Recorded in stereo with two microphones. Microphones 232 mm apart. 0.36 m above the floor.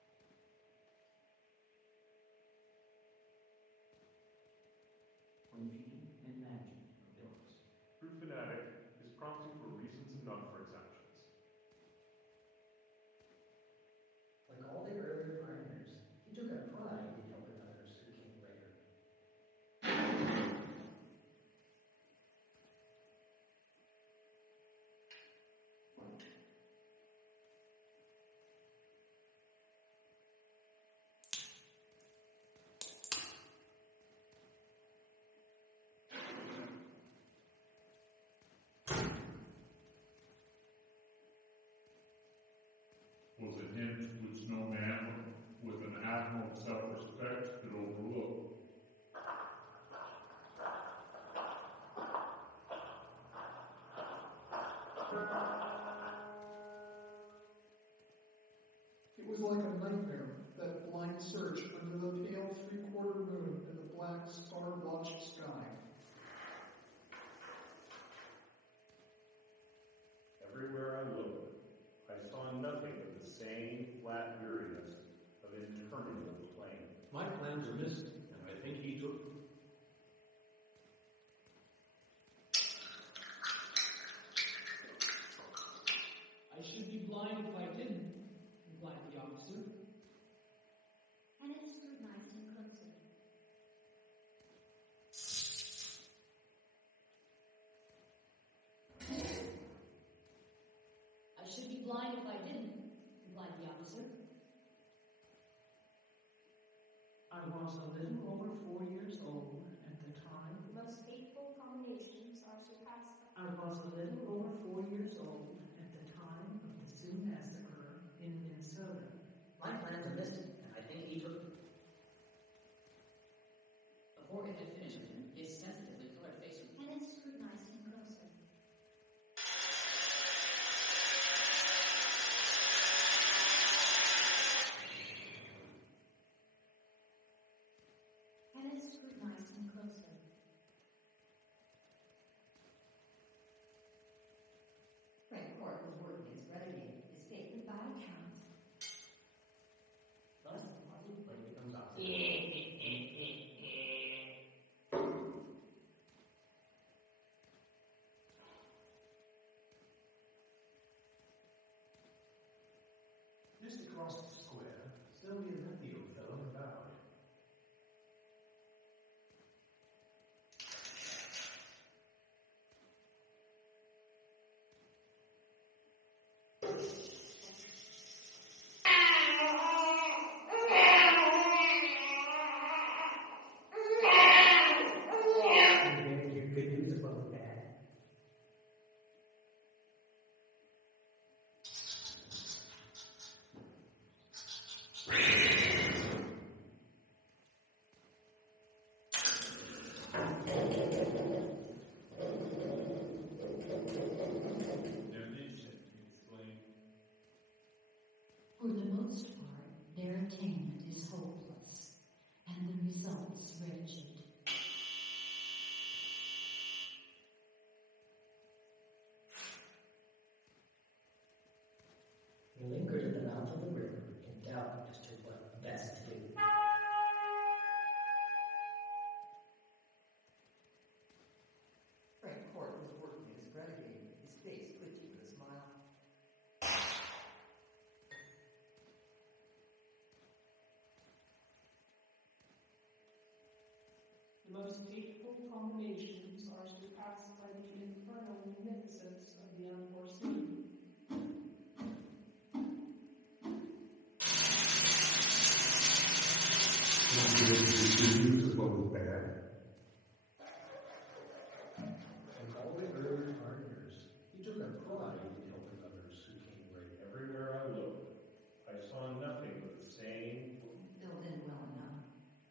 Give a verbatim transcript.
When beauty and magic prevails. Fruit fanatic is prompting for reasons enough for exemptions. Like all the earlier pioneers, he took a pride in helping others who came later. Was a hint which no man with an admirable self-respect could overlook. It was like a nightmare, that blind search under the pale three-quarter moon in the black star-blotched sky. Everywhere I looked, I saw nothing but the same flat weariness of interminable plain. My plans are missing, and I think he took them. I should be blind if I didn't, replied the officer. And it scrutinized him closely. I should be blind if I didn't, replied the officer. I was a little over four years old at the time. The most faithful combinations are surpassed. I was a little over four years old at the time of the Sioux Massacre in Minnesota. My plans are missing, and I think he took them. Before it had finished with him, his sensitively colored face was... And it scrutinized him closer. And it scrutinized him closer. Frank Court was working his renegade, escaped by account. Thus, the party play becomes obvious. Just across the square, Sylvia met the old fellow and bowed. For the most part, their attainment is hopeless, and the results wretched. He lingered at the mouth of the river in doubt as to what best to do. Frank Court was working his renegade, his face twitching with a smile. The most fateful combinations are surpassed by the infernal magnificence of the unforeseen. The both bad. And all the early pioneers, he took a pride in helping others who came right. Everywhere I looked, I saw nothing but the same. Filled in well enough.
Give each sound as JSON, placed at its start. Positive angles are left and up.
{"t": 5.5, "sound": "a man speaking", "side_deg": 0, "distance_m": 1.2}
{"t": 8.0, "sound": "a man speaking", "side_deg": 15, "distance_m": 1.0}
{"t": 14.5, "sound": "a man speaking", "side_deg": -20, "distance_m": 1.5}
{"t": 19.8, "sound": "a zipper", "side_deg": -50, "distance_m": 0.5}
{"t": 25.1, "sound": "tapping", "side_deg": 40, "distance_m": 1.4}
{"t": 31.2, "sound": "a crack", "side_deg": 0, "distance_m": 0.5}
{"t": 36.1, "sound": "a zipper", "side_deg": -40, "distance_m": 1.6}
{"t": 38.9, "sound": "a door slam", "side_deg": -10, "distance_m": 0.7}
{"t": 43.4, "sound": "a man speaking", "side_deg": -35, "distance_m": 1.9}
{"t": 49.1, "sound": "running footsteps", "side_deg": 75, "distance_m": 1.3}
{"t": 55.1, "sound": "a piano", "side_deg": -30, "distance_m": 1.1}
{"t": 59.2, "sound": "a woman speaking", "side_deg": 20, "distance_m": 0.8}
{"t": 66.0, "sound": "a crack", "side_deg": 40, "distance_m": 1.3}
{"t": 70.4, "sound": "a man speaking", "side_deg": 15, "distance_m": 0.8}
{"t": 77.1, "sound": "a man speaking", "side_deg": -20, "distance_m": 0.9}
{"t": 82.5, "sound": "chewing", "side_deg": 70, "distance_m": 0.8}
{"t": 86.5, "sound": "a woman speaking", "side_deg": 55, "distance_m": 1.6}
{"t": 91.4, "sound": "a woman speaking", "side_deg": -10, "distance_m": 0.8}
{"t": 95.1, "sound": "a dropped coin", "side_deg": 65, "distance_m": 1.4}
{"t": 98.9, "sound": "a zipper", "side_deg": -5, "distance_m": 0.8}
{"t": 101.4, "sound": "a woman speaking", "side_deg": -25, "distance_m": 1.1}
{"t": 107.3, "sound": "a woman speaking", "side_deg": 25, "distance_m": 1.4}
{"t": 110.7, "sound": "a woman speaking", "side_deg": 15, "distance_m": 0.8}
{"t": 113.3, "sound": "a woman speaking", "side_deg": -15, "distance_m": 1.2}
{"t": 119.6, "sound": "a man speaking", "side_deg": 15, "distance_m": 1.2}
{"t": 124.2, "sound": "a man speaking", "side_deg": 25, "distance_m": 1.7}
{"t": 126.8, "sound": "a woman speaking", "side_deg": 15, "distance_m": 1.1}
{"t": 129.4, "sound": "hammering", "side_deg": 60, "distance_m": 0.5}
{"t": 134.7, "sound": "a bird", "side_deg": 30, "distance_m": 0.8}
{"t": 138.5, "sound": "a woman speaking", "side_deg": 15, "distance_m": 1.0}
{"t": 145.3, "sound": "a woman speaking", "side_deg": 30, "distance_m": 1.6}
{"t": 147.5, "sound": "a woman speaking", "side_deg": 40, "distance_m": 1.8}
{"t": 148.8, "sound": "cutlery clinking", "side_deg": -50, "distance_m": 1.4}
{"t": 150.4, "sound": "a man speaking", "side_deg": -20, "distance_m": 1.5}
{"t": 151.9, "sound": "laughter", "side_deg": -15, "distance_m": 1.2}
{"t": 154.9, "sound": "dishes clattering", "side_deg": 10, "distance_m": 0.6}
{"t": 158.4, "sound": "whispering", "side_deg": -15, "distance_m": 1.0}
{"t": 163.6, "sound": "a man speaking", "side_deg": 20, "distance_m": 1.8}
{"t": 170.5, "sound": "crumpling", "side_deg": 45, "distance_m": 1.3}
{"t": 176.6, "sound": "a running tap", "side_deg": 30, "distance_m": 0.8}
{"t": 178.8, "sound": "a baby crying", "side_deg": 5, "distance_m": 1.2}
{"t": 185.8, "sound": "a man speaking", "side_deg": 5, "distance_m": 1.1}
{"t": 191.6, "sound": "a bird", "side_deg": -50, "distance_m": 1.6}
{"t": 195.1, "sound": "a bird", "side_deg": 25, "distance_m": 1.5}
{"t": 199.1, "sound": "writing", "side_deg": -35, "distance_m": 1.3}
{"t": 205.1, "sound": "a man speaking", "side_deg": -10, "distance_m": 1.0}
{"t": 208.6, "sound": "a woman speaking", "side_deg": -20, "distance_m": 0.9}
{"t": 214.5, "sound": "a bell", "side_deg": -45, "distance_m": 1.9}
{"t": 219.3, "sound": "tearing paper", "side_deg": 60, "distance_m": 1.4}
{"t": 222.6, "sound": "a man speaking", "side_deg": -25, "distance_m": 1.4}
{"t": 226.4, "sound": "a flute", "side_deg": 5, "distance_m": 1.2}
{"t": 232.2, "sound": "a woman speaking", "side_deg": -15, "distance_m": 0.9}
{"t": 236.6, "sound": "a gunshot", "side_deg": 30, "distance_m": 0.6}
{"t": 238.1, "sound": "cutlery clinking", "side_deg": 20, "distance_m": 0.8}
{"t": 244.4, "sound": "a woman speaking", "side_deg": -25, "distance_m": 2.0}
{"t": 250.2, "sound": "a whoosh", "side_deg": -5, "distance_m": 0.7}
{"t": 254.2, "sound": "frying", "side_deg": -5, "distance_m": 1.6}
{"t": 257.1, "sound": "a man speaking", "side_deg": 15, "distance_m": 1.2}
{"t": 260.4, "sound": "scissors", "side_deg": -45, "distance_m": 1.7}
{"t": 262.4, "sound": "a man speaking", "side_deg": 25, "distance_m": 0.9}
{"t": 267.0, "sound": "a man speaking", "side_deg": 30, "distance_m": 1.9}
{"t": 270.8, "sound": "a woman speaking", "side_deg": -35, "distance_m": 1.1}